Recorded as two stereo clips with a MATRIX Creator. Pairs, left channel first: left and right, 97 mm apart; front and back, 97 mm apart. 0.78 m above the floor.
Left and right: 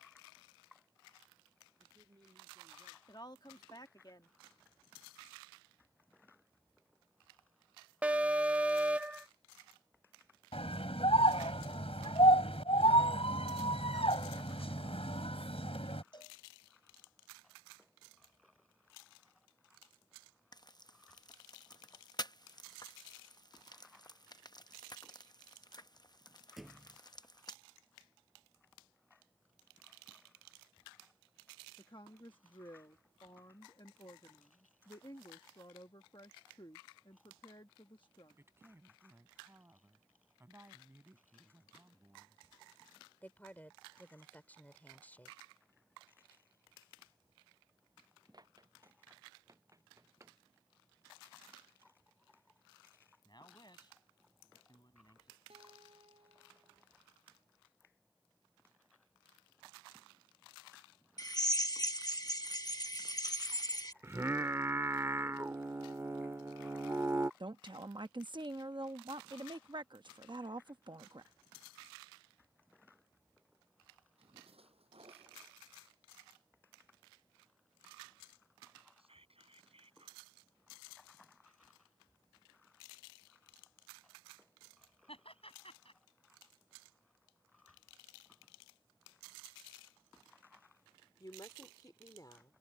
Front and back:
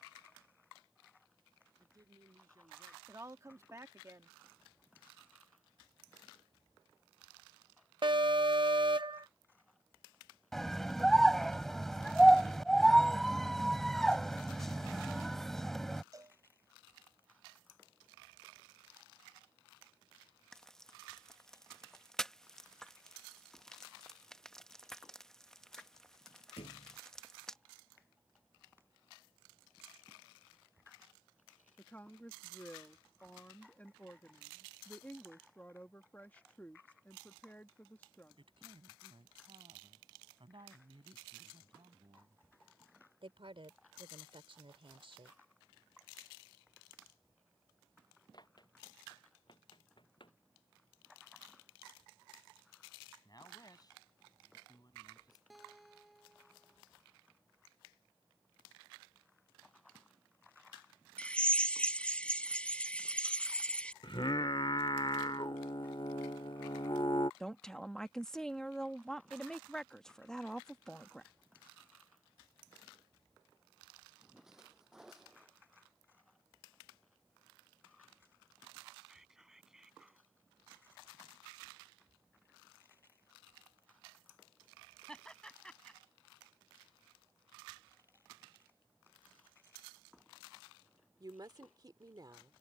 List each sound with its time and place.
1.8 s a woman speaking: 130° right
3.1 s a woman speaking: 125° left
8.0 s an alarm: 165° right
10.5 s a scream: 85° left
16.1 s a cowbell: 125° left
20.5 s frying: 80° left
26.6 s a thud: 5° right
31.8 s a woman speaking: 65° left
38.4 s a woman speaking: 155° right
43.2 s a woman speaking: 160° left
48.3 s running footsteps: 45° right; by 50.4 s 30° right
53.2 s a man speaking: 45° left
55.5 s a guitar: 90° right
61.2 s a drill: 70° left
64.0 s singing: 30° right
67.4 s a woman speaking: 85° right
74.2 s a splash: 95° right
79.0 s whispering: 95° right
85.1 s laughter: 80° left
91.2 s a woman speaking: 135° left